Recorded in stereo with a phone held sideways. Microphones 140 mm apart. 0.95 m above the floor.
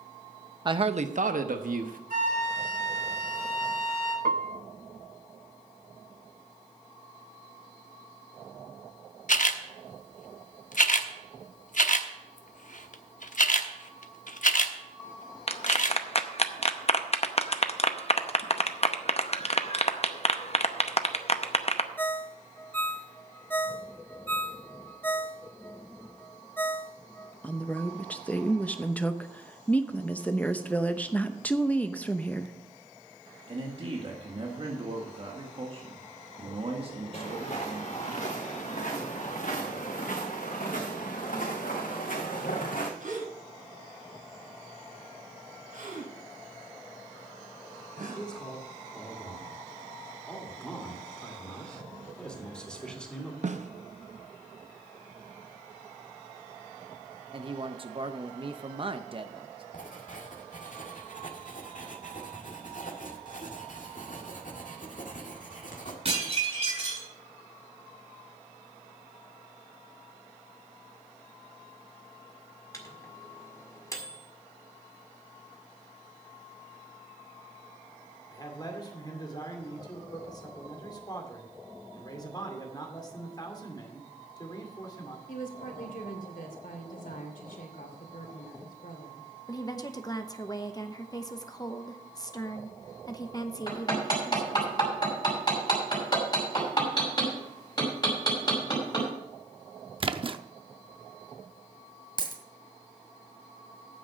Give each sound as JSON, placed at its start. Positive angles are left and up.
{"t": 0.7, "sound": "a man speaking", "side_deg": -30, "distance_m": 0.7}
{"t": 2.1, "sound": "a flute", "side_deg": -80, "distance_m": 4.5}
{"t": 4.2, "sound": "a piano", "side_deg": -80, "distance_m": 0.6}
{"t": 9.3, "sound": "a camera shutter", "side_deg": 65, "distance_m": 0.9}
{"t": 15.5, "sound": "a clap", "side_deg": 50, "distance_m": 0.7}
{"t": 22.0, "sound": "a ringtone", "side_deg": 15, "distance_m": 0.5}
{"t": 27.4, "sound": "a woman speaking", "side_deg": 10, "distance_m": 0.6}
{"t": 33.5, "sound": "a man speaking", "side_deg": -40, "distance_m": 1.8}
{"t": 37.1, "sound": "footsteps", "side_deg": 50, "distance_m": 4.0}
{"t": 43.0, "sound": "a gasp", "side_deg": -75, "distance_m": 5.5}
{"t": 48.1, "sound": "a man speaking", "side_deg": 10, "distance_m": 2.0}
{"t": 53.4, "sound": "a snare drum", "side_deg": -55, "distance_m": 0.7}
{"t": 57.3, "sound": "a man speaking", "side_deg": -40, "distance_m": 0.8}
{"t": 59.7, "sound": "writing", "side_deg": 65, "distance_m": 1.7}
{"t": 66.0, "sound": "dishes clattering", "side_deg": -45, "distance_m": 7.0}
{"t": 72.7, "sound": "a microwave", "side_deg": 25, "distance_m": 1.7}
{"t": 78.3, "sound": "a man speaking", "side_deg": 30, "distance_m": 2.5}
{"t": 85.3, "sound": "a woman speaking", "side_deg": 75, "distance_m": 2.5}
{"t": 89.5, "sound": "a woman speaking", "side_deg": 25, "distance_m": 0.9}
{"t": 93.7, "sound": "hammering", "side_deg": 30, "distance_m": 5.5}
{"t": 100.0, "sound": "a splash", "side_deg": -40, "distance_m": 0.6}
{"t": 102.2, "sound": "a dropped coin", "side_deg": 35, "distance_m": 2.5}